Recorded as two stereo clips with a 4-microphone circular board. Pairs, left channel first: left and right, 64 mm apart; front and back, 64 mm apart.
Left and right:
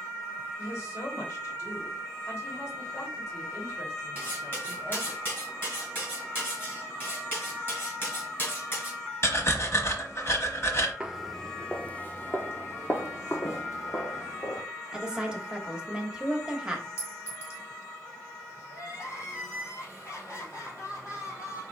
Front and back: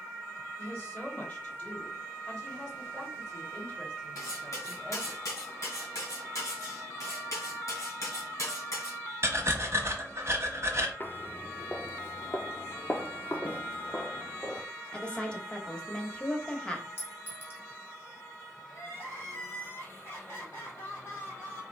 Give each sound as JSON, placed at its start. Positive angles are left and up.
{"t": 0.6, "sound": "a woman speaking", "azimuth_deg": 65, "distance_m": 2.5}
{"t": 4.2, "sound": "cutlery clinking", "azimuth_deg": 30, "distance_m": 2.5}
{"t": 9.2, "sound": "breathing", "azimuth_deg": 135, "distance_m": 0.9}
{"t": 11.0, "sound": "footsteps", "azimuth_deg": -25, "distance_m": 0.6}
{"t": 14.9, "sound": "a woman speaking", "azimuth_deg": -35, "distance_m": 0.9}
{"t": 17.0, "sound": "a clink", "azimuth_deg": 50, "distance_m": 1.4}
{"t": 18.7, "sound": "crying", "azimuth_deg": 50, "distance_m": 3.0}